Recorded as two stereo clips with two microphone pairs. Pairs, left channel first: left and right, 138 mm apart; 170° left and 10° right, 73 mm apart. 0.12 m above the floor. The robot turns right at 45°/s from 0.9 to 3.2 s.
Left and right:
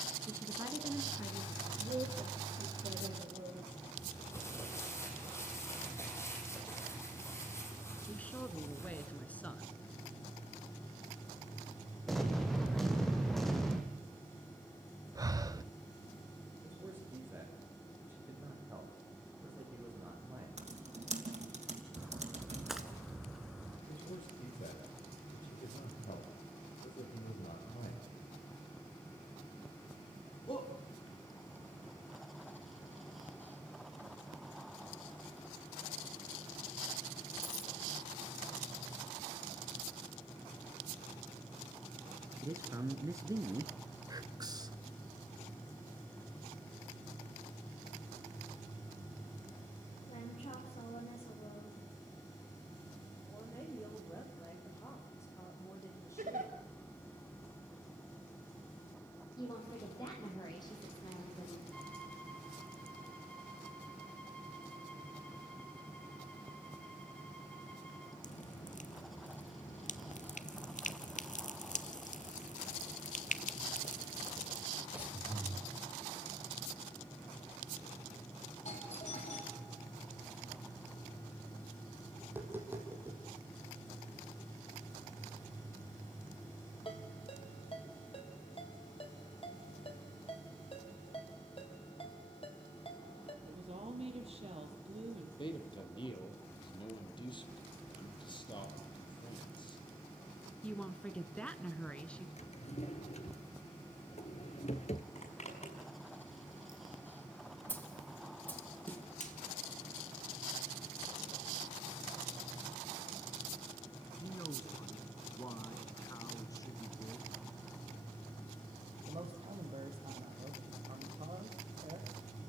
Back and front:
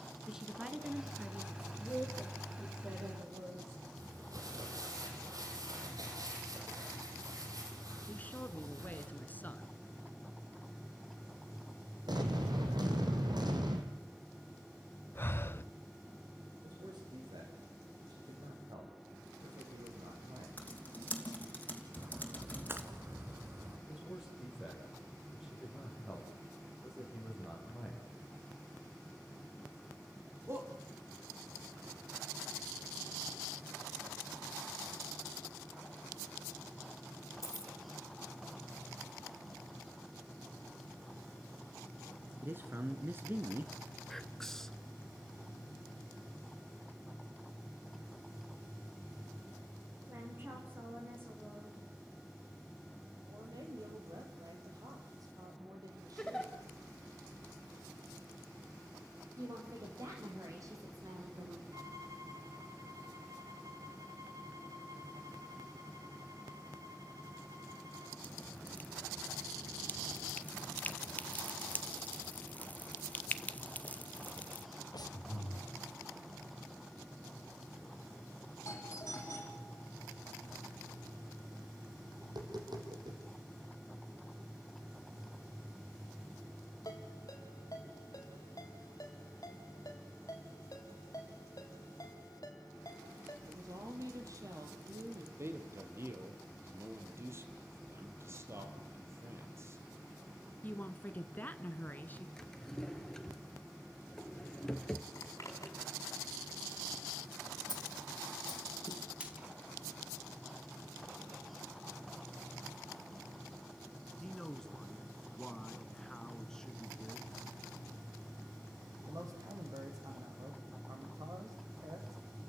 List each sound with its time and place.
0.3 s a woman speaking: 75° right, 1.7 m; by 1.7 s 40° right, 1.7 m
1.8 s a woman speaking: 110° right, 4.5 m; by 3.9 s 50° right, 4.5 m
4.0 s crumpling: 20° left, 5 m
8.1 s a man speaking: 155° left, 1.2 m
12.1 s an explosion: straight ahead, 3 m
15.2 s breathing: 140° right, 0.6 m
16.6 s a man speaking: 15° right, 9 m
20.6 s typing on a keyboard: 125° right, 3 m
22.0 s a splash: 5° right, 1.9 m
23.9 s a man speaking: 75° left, 8 m
30.5 s a shout: 40° left, 4 m
37.4 s keys jangling: 130° left, 2 m
42.4 s a man speaking: 45° right, 1.3 m
44.1 s whispering: 110° right, 1.2 m
50.1 s a woman speaking: 50° left, 7.5 m
53.2 s a woman speaking: 20° left, 5.5 m
56.2 s a giggle: 110° right, 5 m
59.4 s a woman speaking: 30° left, 7 m
61.7 s a violin: 5° left, 1.2 m
68.2 s dripping: 100° left, 0.9 m
74.9 s breathing: 170° right, 1.2 m
78.7 s a doorbell: 120° left, 5 m
82.2 s tapping: 15° right, 5.5 m
86.8 s a ringtone: 135° left, 2.5 m
93.5 s a woman speaking: 50° right, 4 m
95.4 s a man speaking: 40° left, 3.5 m
100.6 s a woman speaking: 165° left, 1.1 m
102.4 s a drawer: 85° left, 1.2 m
105.2 s a zipper: 125° left, 5.5 m
107.7 s a snare drum: 170° left, 2 m
109.2 s frying: 60° left, 1.7 m
114.2 s a man speaking: 95° left, 1.2 m
119.1 s a man speaking: 50° right, 4 m